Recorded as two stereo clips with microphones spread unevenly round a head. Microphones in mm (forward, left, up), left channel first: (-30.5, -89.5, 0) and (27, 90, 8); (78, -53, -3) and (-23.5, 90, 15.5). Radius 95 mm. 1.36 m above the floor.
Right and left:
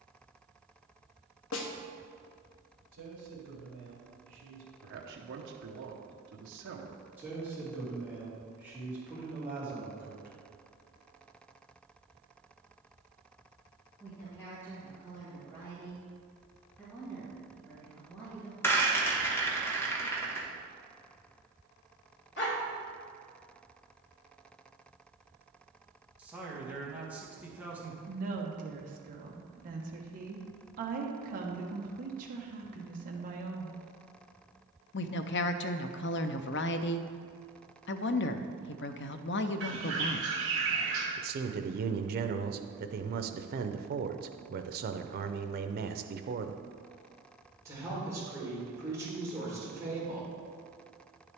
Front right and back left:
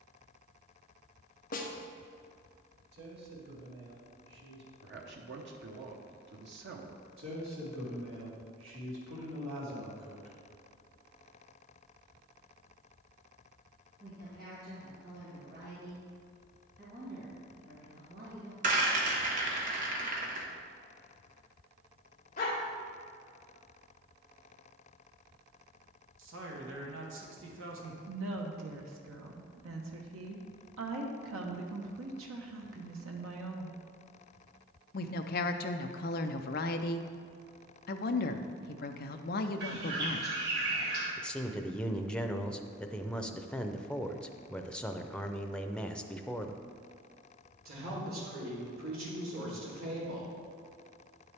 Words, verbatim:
Perhaps she once belonged to the cell. Sir, said Gouvernail, she is putting a Lazar coat. With the pattern of color and variety, I wonder, Rebecca, why you don't... Sire, there are not sixty thousand... No, dearest girl, answered he. I come to complete your happiness and my own. With no character, no color, no variety. I wonder, he broke out, why you don't go back. It seemed to the Union generals that they must defend the fords, where the Southern army lay massed before them. To help its creed, Creech resorts to fable.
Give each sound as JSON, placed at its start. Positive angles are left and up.
{"t": 1.5, "sound": "a snare drum", "azimuth_deg": -100, "distance_m": 0.9}
{"t": 2.9, "sound": "a man speaking", "azimuth_deg": 100, "distance_m": 2.5}
{"t": 4.8, "sound": "a man speaking", "azimuth_deg": 100, "distance_m": 0.9}
{"t": 7.2, "sound": "a man speaking", "azimuth_deg": 155, "distance_m": 3.0}
{"t": 14.0, "sound": "a woman speaking", "azimuth_deg": 175, "distance_m": 1.9}
{"t": 18.6, "sound": "a rattle", "azimuth_deg": 175, "distance_m": 1.2}
{"t": 22.4, "sound": "a dog barking", "azimuth_deg": -105, "distance_m": 1.6}
{"t": 26.2, "sound": "a man speaking", "azimuth_deg": 155, "distance_m": 1.4}
{"t": 28.1, "sound": "a woman speaking", "azimuth_deg": 125, "distance_m": 1.2}
{"t": 34.9, "sound": "a woman speaking", "azimuth_deg": -85, "distance_m": 0.5}
{"t": 39.6, "sound": "a bird", "azimuth_deg": 100, "distance_m": 2.5}
{"t": 41.2, "sound": "a man speaking", "azimuth_deg": 30, "distance_m": 0.5}
{"t": 47.6, "sound": "a woman speaking", "azimuth_deg": 150, "distance_m": 3.5}